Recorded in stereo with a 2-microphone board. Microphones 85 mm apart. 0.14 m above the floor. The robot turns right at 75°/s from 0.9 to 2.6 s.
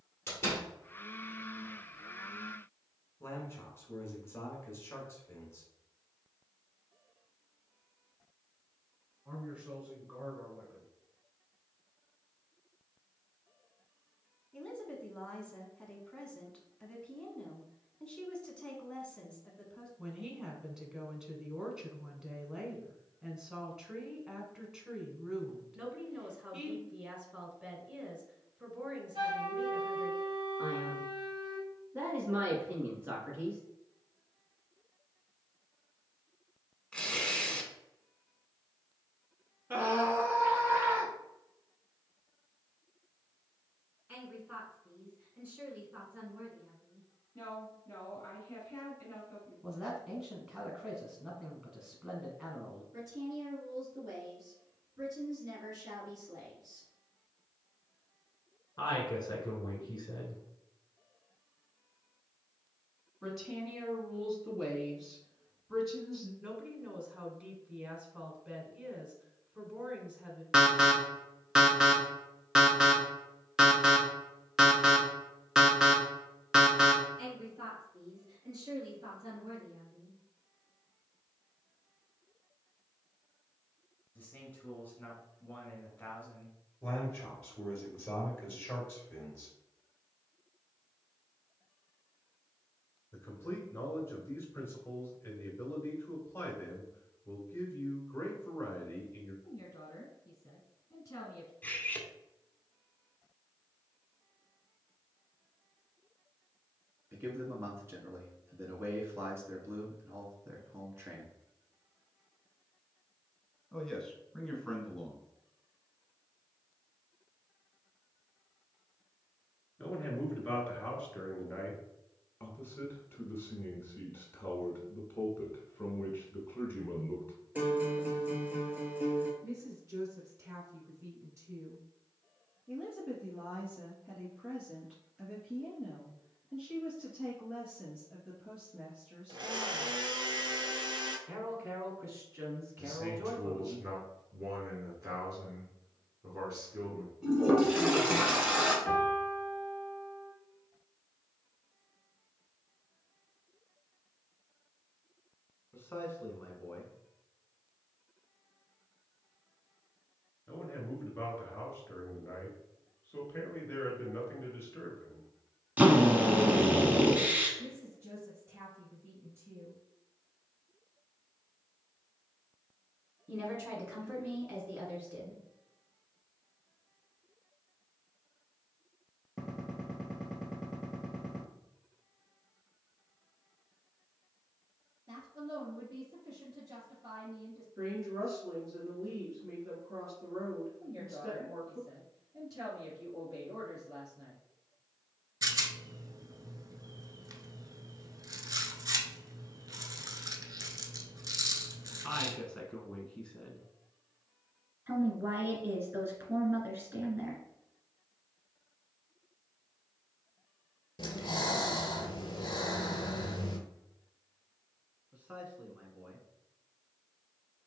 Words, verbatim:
Lamb chops were as exotic as shark's fins. Arm yourselves and guard our weapon. Elizabeth Eliza had a present of a piano, and she was to take lessons of the post. When he happened to go into the orchard one day later and saw tree after tree ruined. Nobody knows how he... deep the asphalt bed is, for borings have been made a hundred... Ion. That is my opinion, Socrates. Angry thoughts these, and surely thoughts unworthy of me. No, no, I have had enough of you. Was that ancient Callicratus nothing but a splendid admiral? Britannia rules the waves. Britons never shall be slaves. I guess I can wait, he said. Britannia rules the waves. Britons... Nobody knows how deep the asphalt bed is, for borings have been... Angry thoughts these, and surely thoughts unworthy of me. The same tools, not one in a thousand. Lamb chops were as exotic as shark's fins. The complete knowledge of these principles and the ability to apply them will give you great variety in your... Your daughter, he said, and tell me if... I give them a month generally, and then away flies their bloom and all their home train. Oh yes, bring your friends along. No one had moved about the house during the night. Opposite to the singing seats towered the pulpit from which the clergyman looked. Missus Joseph's taffy was eaten too. Elizabeth Eliza had a present of a piano, and she was to take lessons of the postmaster's daughter. Carol, carol, Christians, carol, the same joyfully. Tools, not one in a thousand, of our skilled... Precisely, my boy. No one had moved about the house during the night, so apparently there had been nothing to disturb them. Missus Joseph's taffy was eaten too. You never tried to comfort me as the others did. That alone would be sufficient to justify me in dis- Strange rustlings in the leaves made them cross the road. Your daughter, more he said, and tell me if you obeyed orders last night. I guess I can wait, he said. Tell me why it is those poor mothers stand there. Precisely, my boy.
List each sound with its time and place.
0.3 s a door slam: 30° left (ahead or behind), 2 m
3.2 s a man speaking: 30° left (ahead or behind), 1.2 m
9.2 s a man speaking: 15° right (ahead or behind), 1.1 m
14.5 s a woman speaking: 10° left (ahead or behind), 1.1 m
20.0 s a woman speaking: 10° right (ahead or behind), 1.0 m
25.8 s a woman speaking: 20° right (ahead or behind), 1.1 m
29.1 s a flute: 65° right (ahead or behind), 1.4 m
30.6 s a man speaking: 25° right (ahead or behind), 1.7 m
36.9 s tearing paper: 10° left (ahead or behind), 0.9 m
39.7 s a scream: 25° right (ahead or behind), 1.3 m
44.1 s a woman speaking: 20° right (ahead or behind), 1.6 m
47.4 s a woman speaking: 25° left (ahead or behind), 1.6 m
49.6 s a man speaking: 10° right (ahead or behind), 1.6 m
52.9 s a woman speaking: 45° right (ahead or behind), 2.5 m
58.8 s a woman speaking: 45° left (ahead or behind), 1.5 m
63.2 s a woman speaking: centre (ahead or behind), 1.4 m
66.4 s a woman speaking: 15° right (ahead or behind), 1.1 m
70.5 s an alarm: 5° right (ahead or behind), 1.0 m
77.2 s a woman speaking: 50° right (ahead or behind), 2 m
84.2 s a man speaking: 20° left (ahead or behind), 1.4 m
86.8 s a man speaking: 10° left (ahead or behind), 2.5 m
93.1 s a man speaking: 30° left (ahead or behind), 1.7 m
99.4 s a woman speaking: 45° left (ahead or behind), 1.9 m
101.6 s cutlery clinking: 20° left (ahead or behind), 0.6 m
107.1 s a man speaking: 30° right (ahead or behind), 1.3 m
113.7 s a man speaking: 5° left (ahead or behind), 1.1 m
119.8 s a man speaking: 15° left (ahead or behind), 1.6 m
122.4 s a man speaking: 25° left (ahead or behind), 1.1 m
127.5 s a guitar: 20° right (ahead or behind), 1.0 m
129.4 s a woman speaking: 35° right (ahead or behind), 1.4 m
132.7 s a woman speaking: 5° right (ahead or behind), 1.7 m
139.3 s a blender: 65° right (ahead or behind), 0.7 m
141.3 s a man speaking: 35° right (ahead or behind), 1.4 m
142.8 s a man speaking: 40° right (ahead or behind), 2 m
147.2 s a toilet flushing: 15° right (ahead or behind), 1.3 m
148.9 s a piano: 15° left (ahead or behind), 1.4 m
155.7 s a man speaking: 25° left (ahead or behind), 1.1 m
160.5 s a man speaking: 25° left (ahead or behind), 1.7 m
165.8 s a drill: 20° right (ahead or behind), 0.8 m
167.6 s a woman speaking: 30° right (ahead or behind), 2 m
173.3 s a woman speaking: 25° right (ahead or behind), 1.8 m
179.4 s a gunshot: 5° right (ahead or behind), 1.0 m
185.1 s a woman speaking: 50° right (ahead or behind), 2 m
187.8 s a woman speaking: 40° right (ahead or behind), 2 m
190.8 s a woman speaking: 50° right (ahead or behind), 2 m
195.4 s a rattle: 45° right (ahead or behind), 0.5 m
202.0 s a woman speaking: 10° left (ahead or behind), 1.1 m
204.9 s a woman speaking: 30° right (ahead or behind), 1.9 m
211.0 s breathing: 70° left (ahead or behind), 0.6 m
215.1 s a man speaking: 20° right (ahead or behind), 1.2 m